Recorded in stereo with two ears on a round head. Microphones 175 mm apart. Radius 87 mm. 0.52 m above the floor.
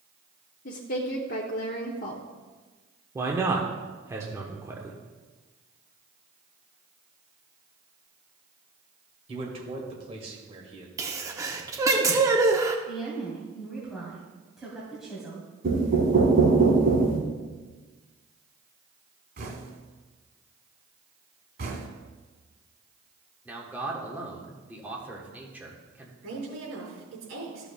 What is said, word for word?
disfigured by glaring fog. Why not? Asked Norman quietly. He went toward the place where he had... The young man, in reply, took up the chisel. Now God alone, the author of nature, can... Strangely enough, its eggs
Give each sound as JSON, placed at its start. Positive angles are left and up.
{"t": 0.7, "sound": "a woman speaking", "side_deg": 45, "distance_m": 0.9}
{"t": 3.1, "sound": "a man speaking", "side_deg": -15, "distance_m": 1.0}
{"t": 9.3, "sound": "a man speaking", "side_deg": -35, "distance_m": 2.5}
{"t": 11.0, "sound": "a sneeze", "side_deg": -15, "distance_m": 0.7}
{"t": 12.9, "sound": "a woman speaking", "side_deg": 0, "distance_m": 2.5}
{"t": 15.6, "sound": "knocking", "side_deg": -50, "distance_m": 3.0}
{"t": 19.4, "sound": "knocking", "side_deg": -50, "distance_m": 1.7}
{"t": 23.4, "sound": "a man speaking", "side_deg": -10, "distance_m": 1.7}
{"t": 26.2, "sound": "a woman speaking", "side_deg": -75, "distance_m": 4.0}